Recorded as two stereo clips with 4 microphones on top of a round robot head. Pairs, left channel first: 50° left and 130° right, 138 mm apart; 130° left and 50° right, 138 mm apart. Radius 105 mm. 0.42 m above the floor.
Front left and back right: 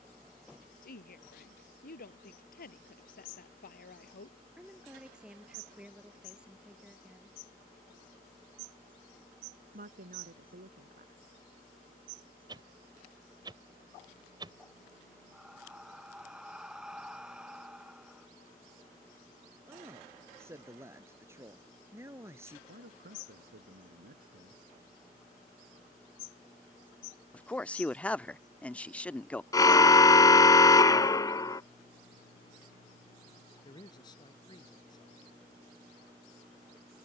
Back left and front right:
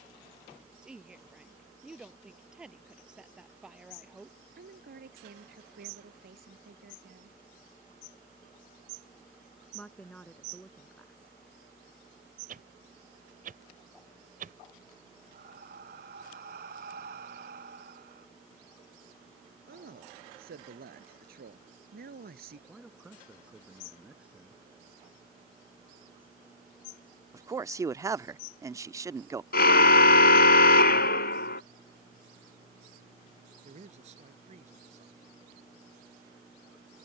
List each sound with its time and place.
0.8 s a woman speaking: 35° left
4.6 s a woman speaking: 45° right
9.7 s a woman speaking: 150° right
12.5 s a whoosh: 70° right
15.3 s breathing: 45° right
19.7 s a man speaking: 55° right
22.7 s a man speaking: 135° right
27.3 s a man speaking: 20° right
29.5 s a car horn: 120° left
33.6 s a man speaking: 10° right